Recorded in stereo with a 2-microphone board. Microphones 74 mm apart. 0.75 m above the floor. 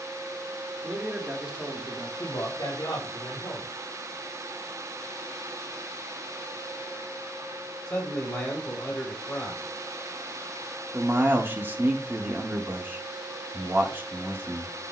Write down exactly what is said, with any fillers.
Nu är det där det står att tillbaka är det avsnitt. Suddenly my uncle uttered a cry. For miles she sneaked through the underbrush and watched and listened.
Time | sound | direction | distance
0.8 | a man speaking | 15° right (ahead or behind) | 2 m
2.2 | a man speaking | 65° left (ahead or behind) | 3.5 m
7.9 | a man speaking | 20° left (ahead or behind) | 5 m
10.9 | a man speaking | 25° right (ahead or behind) | 1.6 m